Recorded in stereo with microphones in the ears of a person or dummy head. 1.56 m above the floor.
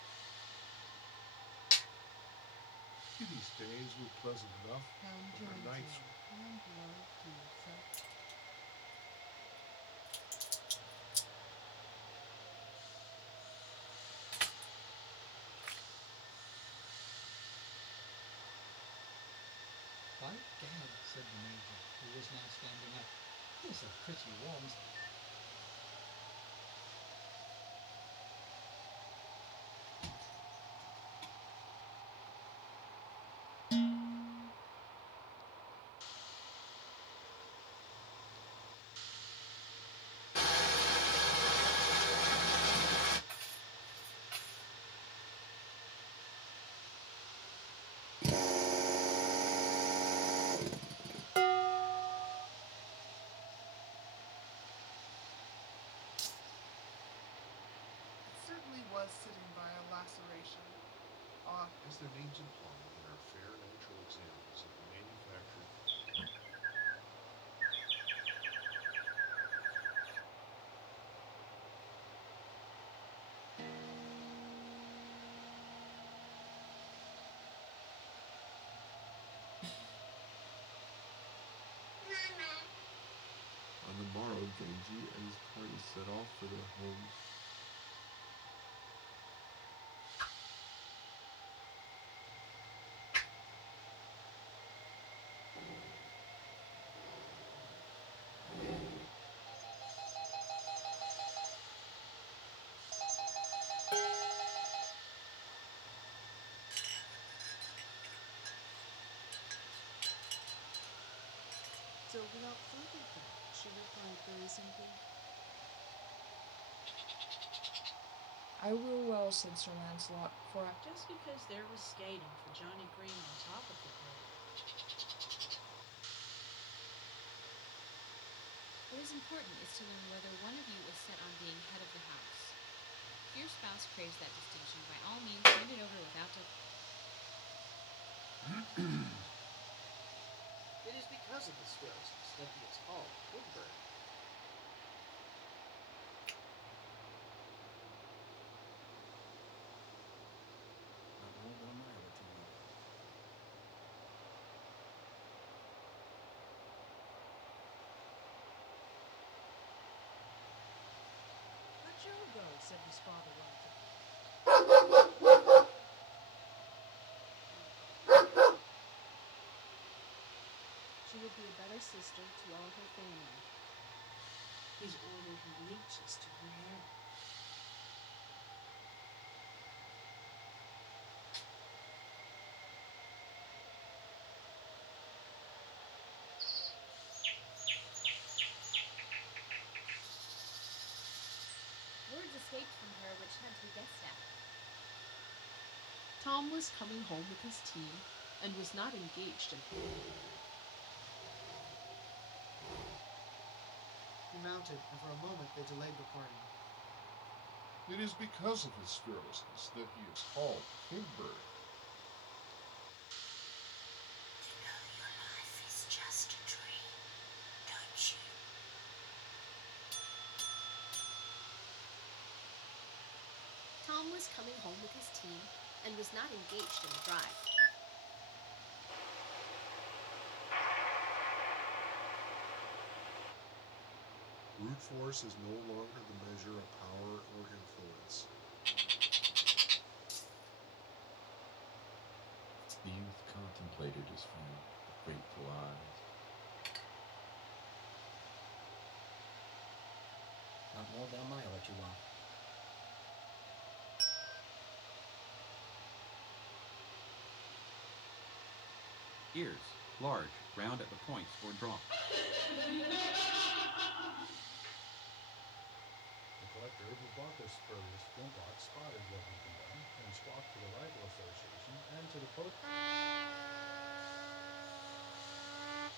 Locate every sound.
1.7 s a snare drum: 45° left (ahead or behind), 0.9 m
3.2 s a man speaking: 60° left (ahead or behind), 0.9 m
5.0 s a woman speaking: 25° right (ahead or behind), 1.3 m
7.9 s a crack: 45° left (ahead or behind), 1.1 m
14.3 s crushing: 10° right (ahead or behind), 1.7 m
20.2 s a man speaking: 15° right (ahead or behind), 1.3 m
24.8 s a microwave: 15° left (ahead or behind), 1.0 m
30.0 s a thud: 20° right (ahead or behind), 1.1 m
33.7 s dishes clattering: 30° left (ahead or behind), 0.5 m
40.4 s crushing: 35° left (ahead or behind), 0.9 m
43.3 s keys jangling: 15° right (ahead or behind), 1.4 m
48.2 s a drill: 25° right (ahead or behind), 0.6 m
51.4 s dishes clattering: 25° right (ahead or behind), 0.5 m
56.2 s crumpling: 25° right (ahead or behind), 0.6 m
58.3 s a woman speaking: 65° right (ahead or behind), 1.0 m
61.8 s a man speaking: 10° right (ahead or behind), 0.9 m
65.9 s a bird: 30° right (ahead or behind), 1.1 m
73.6 s a guitar: 45° right (ahead or behind), 0.6 m
79.6 s a snare drum: 45° right (ahead or behind), 1.7 m
82.0 s a child speaking: 5° right (ahead or behind), 1.1 m
83.8 s a man speaking: 70° right (ahead or behind), 1.2 m
90.2 s a whoosh: 20° left (ahead or behind), 1.1 m
95.5 s breathing: 25° left (ahead or behind), 0.8 m
99.5 s a phone ringing: 65° right (ahead or behind), 0.9 m
103.9 s dishes clattering: 25° left (ahead or behind), 0.9 m
106.7 s a clink: 55° right (ahead or behind), 0.7 m
112.1 s a woman speaking: 55° right (ahead or behind), 0.6 m
116.8 s a bird: 5° left (ahead or behind), 0.9 m
118.6 s a woman speaking: 45° right (ahead or behind), 0.6 m
120.8 s a woman speaking: centre (ahead or behind), 0.9 m
124.5 s a bird: 20° right (ahead or behind), 0.7 m
128.9 s a woman speaking: 55° left (ahead or behind), 0.6 m
135.4 s a clap: 15° left (ahead or behind), 0.6 m
138.4 s throat clearing: 70° right (ahead or behind), 1.1 m
140.8 s a man speaking: 10° right (ahead or behind), 1.0 m
146.3 s a finger snap: 30° right (ahead or behind), 0.8 m
151.2 s a man speaking: 70° left (ahead or behind), 0.9 m
161.8 s a woman speaking: 65° left (ahead or behind), 0.5 m
164.5 s a dog barking: 20° right (ahead or behind), 1.0 m
171.1 s a woman speaking: 15° left (ahead or behind), 0.5 m
174.8 s a woman speaking: 35° left (ahead or behind), 0.8 m
181.3 s a snare drum: 40° left (ahead or behind), 1.6 m
186.4 s a bird: 25° right (ahead or behind), 0.5 m
192.1 s a woman speaking: 15° left (ahead or behind), 0.6 m
196.2 s a woman speaking: 20° left (ahead or behind), 0.5 m
199.7 s breathing: 10° right (ahead or behind), 1.1 m
204.3 s a man speaking: 85° left, 1.1 m
207.9 s a man speaking: 35° right (ahead or behind), 0.8 m
214.4 s whispering: 5° right (ahead or behind), 0.8 m
219.9 s a buzzer: centre (ahead or behind), 1.2 m
223.8 s a woman speaking: 40° right (ahead or behind), 0.6 m
226.5 s a camera shutter: 45° right (ahead or behind), 0.8 m
228.9 s an explosion: 40° left (ahead or behind), 0.6 m
234.6 s a man speaking: 65° right (ahead or behind), 1.1 m
238.7 s a bird: 45° right (ahead or behind), 0.6 m
240.1 s crumpling: 60° left (ahead or behind), 0.9 m
242.8 s a man speaking: 25° left (ahead or behind), 0.8 m
246.6 s cutlery clinking: centre (ahead or behind), 1.0 m
250.7 s a man speaking: 10° right (ahead or behind), 1.0 m
254.0 s a bell: 5° right (ahead or behind), 1.7 m
259.3 s a man speaking: 5° left (ahead or behind), 0.5 m
261.9 s laughter: 60° left (ahead or behind), 0.8 m
266.4 s a man speaking: 15° left (ahead or behind), 0.8 m
272.6 s a trumpet: 70° right (ahead or behind), 0.8 m